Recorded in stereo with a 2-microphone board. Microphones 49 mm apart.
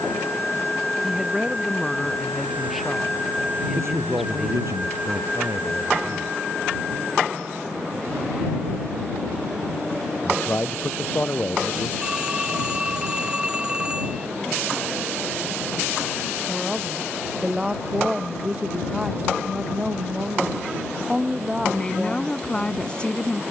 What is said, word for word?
He had read of the murder and had been shocked, and This in his result of waiting religion is transferable over time. I tried to put the thought away, but it wouldn't. Moreover, the love form which he detached was not known in Mongols. Only that He made no form. reply, but seated himself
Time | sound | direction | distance
1.0 | a woman speaking | centre (ahead or behind) | ?
3.8 | a man speaking | 60° right (ahead or behind) | ?
10.2 | a man speaking | 45° left (ahead or behind) | ?
12.0 | a phone ringing | 20° right (ahead or behind) | ?
16.5 | a woman speaking | 10° right (ahead or behind) | ?
21.6 | a woman speaking | 20° left (ahead or behind) | ?